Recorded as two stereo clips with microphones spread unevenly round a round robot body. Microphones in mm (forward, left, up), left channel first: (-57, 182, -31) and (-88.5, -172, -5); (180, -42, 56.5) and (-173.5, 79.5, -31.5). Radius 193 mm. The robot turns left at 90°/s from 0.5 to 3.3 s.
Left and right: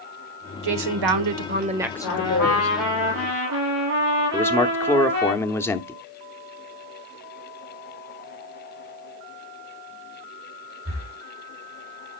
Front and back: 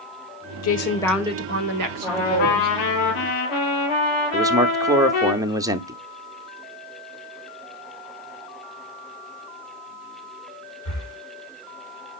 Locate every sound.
0.6 s a woman speaking: 70° right, 1.5 m; by 2.7 s 100° left, 1.5 m
2.0 s a trumpet: 85° left, 6 m; by 5.3 s 30° right, 6 m
4.3 s a man speaking: 150° left, 0.9 m
10.8 s breathing: 35° right, 6.5 m